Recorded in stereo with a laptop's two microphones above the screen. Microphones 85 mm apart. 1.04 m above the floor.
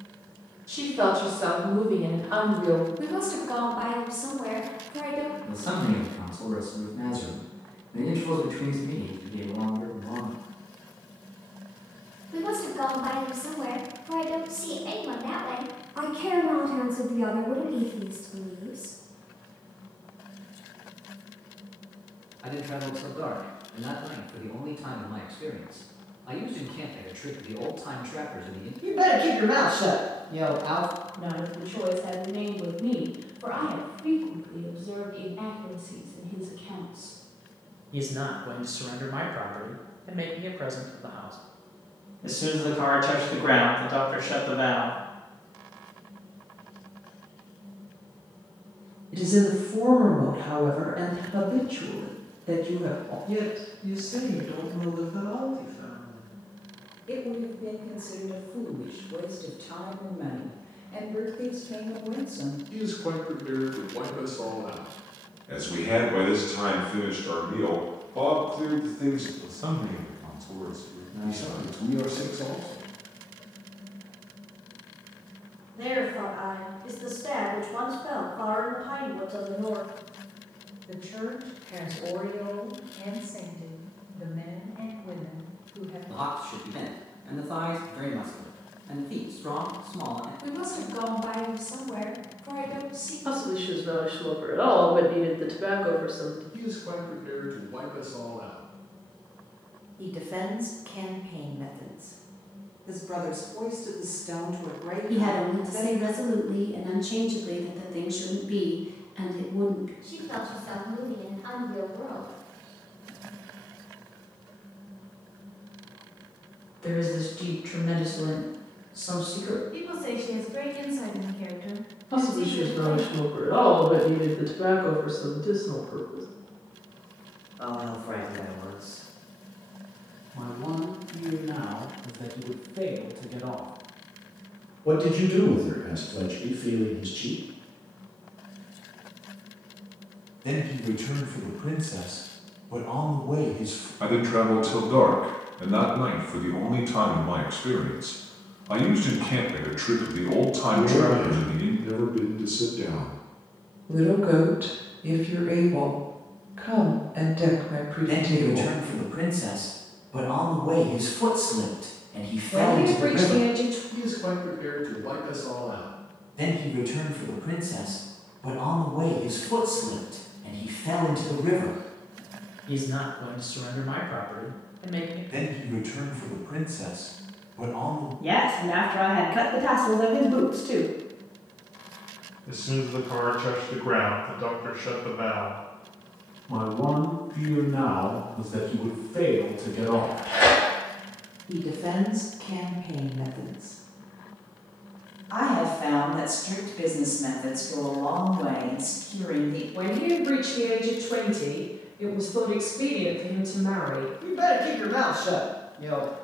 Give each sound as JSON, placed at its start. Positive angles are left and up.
{"t": 0.7, "sound": "a woman speaking", "side_deg": -35, "distance_m": 0.9}
{"t": 3.0, "sound": "a woman speaking", "side_deg": -20, "distance_m": 0.7}
{"t": 5.4, "sound": "a man speaking", "side_deg": 55, "distance_m": 1.4}
{"t": 12.3, "sound": "a woman speaking", "side_deg": -25, "distance_m": 0.9}
{"t": 15.9, "sound": "a woman speaking", "side_deg": -15, "distance_m": 1.1}
{"t": 22.4, "sound": "a man speaking", "side_deg": -10, "distance_m": 0.7}
{"t": 28.8, "sound": "a man speaking", "side_deg": -60, "distance_m": 0.6}
{"t": 31.1, "sound": "a woman speaking", "side_deg": 25, "distance_m": 1.4}
{"t": 37.9, "sound": "a man speaking", "side_deg": -35, "distance_m": 0.5}
{"t": 42.2, "sound": "a man speaking", "side_deg": 40, "distance_m": 1.0}
{"t": 49.1, "sound": "a woman speaking", "side_deg": -55, "distance_m": 0.6}
{"t": 53.2, "sound": "a woman speaking", "side_deg": 20, "distance_m": 1.5}
{"t": 57.1, "sound": "a woman speaking", "side_deg": 20, "distance_m": 0.8}
{"t": 62.7, "sound": "a man speaking", "side_deg": 5, "distance_m": 0.8}
{"t": 65.5, "sound": "a man speaking", "side_deg": -25, "distance_m": 0.9}
{"t": 69.4, "sound": "a man speaking", "side_deg": -40, "distance_m": 0.5}
{"t": 71.2, "sound": "a man speaking", "side_deg": 45, "distance_m": 0.5}
{"t": 75.8, "sound": "a woman speaking", "side_deg": -35, "distance_m": 1.0}
{"t": 80.9, "sound": "a woman speaking", "side_deg": 20, "distance_m": 0.9}
{"t": 86.1, "sound": "a man speaking", "side_deg": 0, "distance_m": 0.9}
{"t": 90.4, "sound": "a woman speaking", "side_deg": 55, "distance_m": 1.2}
{"t": 93.2, "sound": "a woman speaking", "side_deg": -15, "distance_m": 0.6}
{"t": 96.5, "sound": "a man speaking", "side_deg": -20, "distance_m": 1.1}
{"t": 100.0, "sound": "a woman speaking", "side_deg": -20, "distance_m": 0.6}
{"t": 102.9, "sound": "a woman speaking", "side_deg": -25, "distance_m": 0.7}
{"t": 105.1, "sound": "a woman speaking", "side_deg": 5, "distance_m": 1.1}
{"t": 110.0, "sound": "a woman speaking", "side_deg": 25, "distance_m": 1.4}
{"t": 116.8, "sound": "a woman speaking", "side_deg": 5, "distance_m": 1.1}
{"t": 119.7, "sound": "a woman speaking", "side_deg": 25, "distance_m": 1.4}
{"t": 122.1, "sound": "a woman speaking", "side_deg": 50, "distance_m": 0.7}
{"t": 127.6, "sound": "a man speaking", "side_deg": 35, "distance_m": 1.1}
{"t": 130.3, "sound": "a man speaking", "side_deg": -70, "distance_m": 0.6}
{"t": 134.8, "sound": "a man speaking", "side_deg": 55, "distance_m": 1.1}
{"t": 140.4, "sound": "a man speaking", "side_deg": 80, "distance_m": 0.8}
{"t": 144.0, "sound": "a man speaking", "side_deg": -35, "distance_m": 0.7}
{"t": 150.7, "sound": "a man speaking", "side_deg": -20, "distance_m": 0.7}
{"t": 153.9, "sound": "a woman speaking", "side_deg": -20, "distance_m": 0.7}
{"t": 158.1, "sound": "a man speaking", "side_deg": 15, "distance_m": 0.9}
{"t": 162.5, "sound": "a man speaking", "side_deg": 10, "distance_m": 0.9}
{"t": 163.9, "sound": "a man speaking", "side_deg": 55, "distance_m": 1.5}
{"t": 166.4, "sound": "a man speaking", "side_deg": 70, "distance_m": 1.2}
{"t": 172.7, "sound": "a man speaking", "side_deg": 55, "distance_m": 0.5}
{"t": 175.3, "sound": "a man speaking", "side_deg": -20, "distance_m": 0.9}
{"t": 178.2, "sound": "a woman speaking", "side_deg": 0, "distance_m": 1.0}
{"t": 182.5, "sound": "a man speaking", "side_deg": 25, "distance_m": 0.5}
{"t": 186.5, "sound": "a man speaking", "side_deg": 35, "distance_m": 1.3}
{"t": 189.9, "sound": "tearing paper", "side_deg": 30, "distance_m": 1.0}
{"t": 191.5, "sound": "a woman speaking", "side_deg": -40, "distance_m": 0.5}
{"t": 195.3, "sound": "a woman speaking", "side_deg": 30, "distance_m": 1.1}
{"t": 199.7, "sound": "a man speaking", "side_deg": 50, "distance_m": 1.0}
{"t": 204.2, "sound": "a man speaking", "side_deg": 45, "distance_m": 0.7}